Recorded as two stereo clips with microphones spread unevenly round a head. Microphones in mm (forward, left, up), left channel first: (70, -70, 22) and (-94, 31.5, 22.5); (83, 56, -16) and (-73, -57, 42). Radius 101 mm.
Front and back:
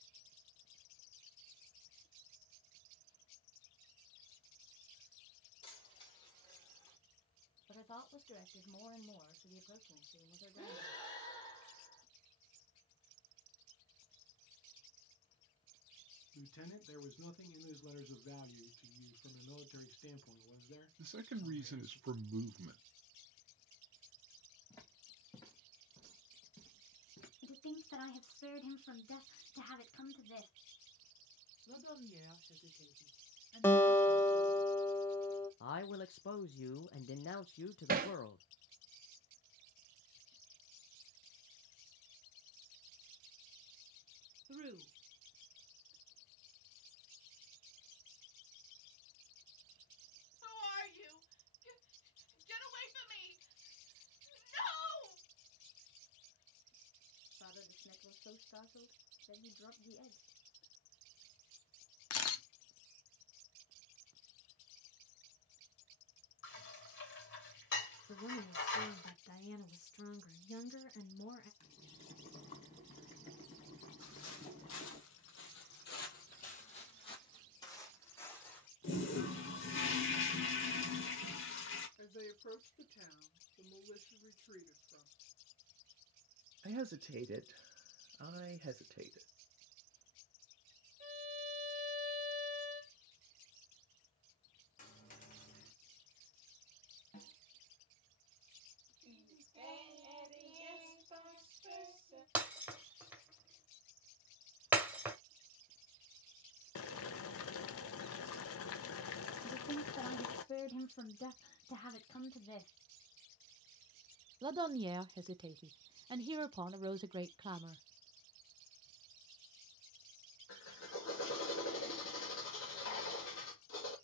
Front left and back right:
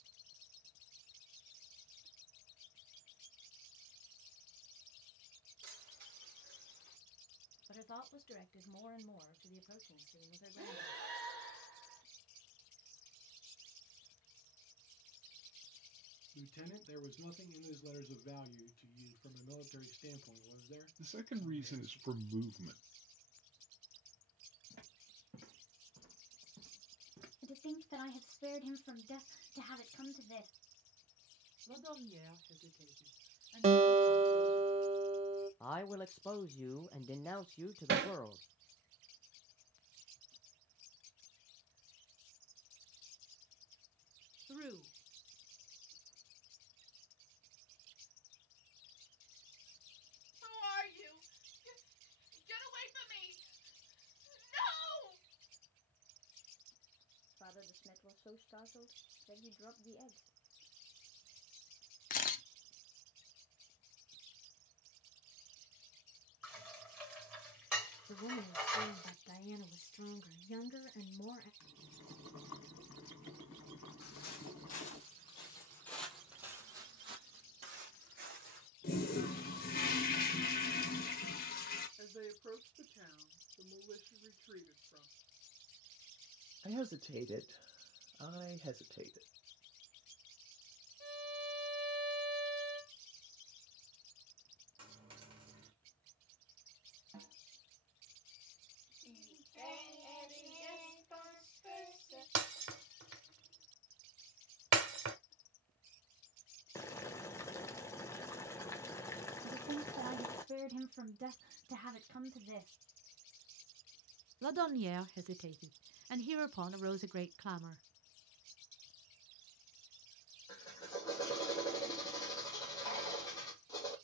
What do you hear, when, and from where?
5.6 s keys jangling: 95° right, 3 m; by 7.0 s 105° right, 2 m
7.7 s a woman speaking: 25° left, 1.5 m
10.6 s breathing: 100° right, 3 m
16.3 s a man speaking: 5° right, 1.8 m
21.0 s a man speaking: 150° left, 0.7 m
24.7 s footsteps: 110° right, 2.5 m; by 27.3 s 75° right, 3 m
27.4 s a woman speaking: 25° right, 1.9 m
31.7 s a woman speaking: 70° right, 2 m
33.6 s a guitar: 110° right, 0.6 m
35.6 s a man speaking: 35° right, 0.6 m
37.9 s hammering: 165° right, 0.7 m
44.5 s a woman speaking: 115° left, 0.9 m
50.4 s a shout: 5° left, 2.5 m
57.4 s a woman speaking: 35° right, 1.2 m
62.1 s a camera shutter: 20° right, 0.8 m
66.4 s dishes clattering: 60° right, 3 m
68.1 s a woman speaking: 5° left, 1.5 m
71.6 s boiling: 30° left, 1.9 m
74.0 s footsteps: 10° right, 2.5 m; by 78.7 s 115° right, 3 m
78.8 s a toilet flushing: 15° right, 1.0 m
82.0 s a woman speaking: 80° right, 3 m
86.6 s a woman speaking: 135° left, 0.7 m
91.0 s a violin: 165° right, 1.3 m
94.8 s a dropped coin: 80° right, 1.8 m
97.1 s a snare drum: 80° right, 1.7 m
99.0 s singing: 100° left, 0.9 m
102.3 s breaking glass: 130° right, 1.8 m
106.8 s boiling: 40° right, 0.6 m
109.4 s a woman speaking: 95° right, 1.5 m
114.4 s a woman speaking: 150° right, 0.5 m
120.5 s a drill: 30° right, 2.0 m